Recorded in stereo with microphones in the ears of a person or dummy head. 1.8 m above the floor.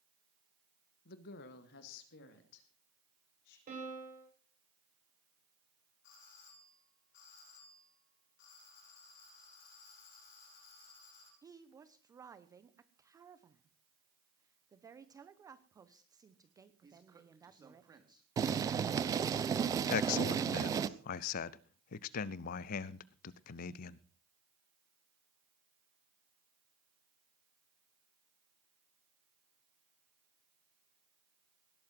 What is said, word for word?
The girl has spirit. He was driving a caravan. The very telegraph posts seemed to gape with envy and admiration. Excellent, I said, extending my hand to the Canadian.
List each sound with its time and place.
1.1 s a woman speaking: 60° left (ahead or behind), 1.4 m; by 3.6 s 70° left (ahead or behind), 4 m
3.7 s a piano: 45° right (ahead or behind), 6.5 m
6.0 s a doorbell: 65° left (ahead or behind), 7.5 m
11.4 s a woman speaking: 15° right (ahead or behind), 1.2 m
16.8 s a man speaking: 20° right (ahead or behind), 3 m
18.4 s boiling: 20° right (ahead or behind), 0.8 m
19.9 s a man speaking: 60° left (ahead or behind), 0.6 m